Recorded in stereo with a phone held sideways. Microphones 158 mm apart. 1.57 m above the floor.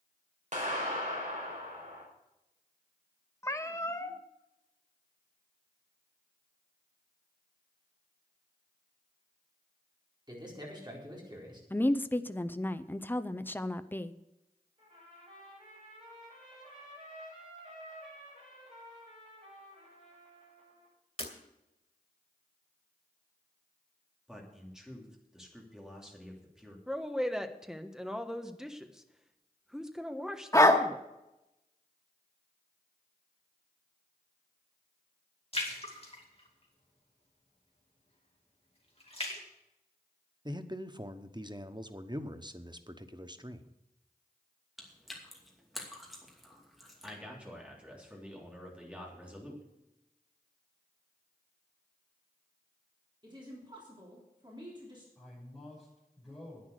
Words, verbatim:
I mean to speak to them tonight and tell them it shall not be. Throw away that tent and all those dishes. Who's gonna wash them? They had been informed that these animals were numerous in this particular stream. I got your address from the owner of the yacht Resolute. It is impossible for me to dis- I must go.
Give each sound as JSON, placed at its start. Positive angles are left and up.
{"t": 0.5, "sound": "a clap", "side_deg": -50, "distance_m": 5.0}
{"t": 3.4, "sound": "a cat meowing", "side_deg": 20, "distance_m": 0.8}
{"t": 10.3, "sound": "a man speaking", "side_deg": -30, "distance_m": 4.5}
{"t": 11.7, "sound": "a woman speaking", "side_deg": 15, "distance_m": 0.6}
{"t": 14.8, "sound": "a trumpet", "side_deg": -40, "distance_m": 8.0}
{"t": 21.2, "sound": "breaking glass", "side_deg": 40, "distance_m": 1.9}
{"t": 24.3, "sound": "a man speaking", "side_deg": -5, "distance_m": 3.0}
{"t": 26.9, "sound": "a woman speaking", "side_deg": -5, "distance_m": 1.1}
{"t": 30.5, "sound": "a dog barking", "side_deg": 20, "distance_m": 1.1}
{"t": 35.5, "sound": "a splash", "side_deg": 40, "distance_m": 2.5}
{"t": 40.5, "sound": "a man speaking", "side_deg": -30, "distance_m": 0.9}
{"t": 44.8, "sound": "chewing", "side_deg": 0, "distance_m": 2.5}
{"t": 47.0, "sound": "a man speaking", "side_deg": -5, "distance_m": 3.5}
{"t": 53.2, "sound": "a woman speaking", "side_deg": -30, "distance_m": 3.0}
{"t": 55.1, "sound": "a man speaking", "side_deg": 0, "distance_m": 6.5}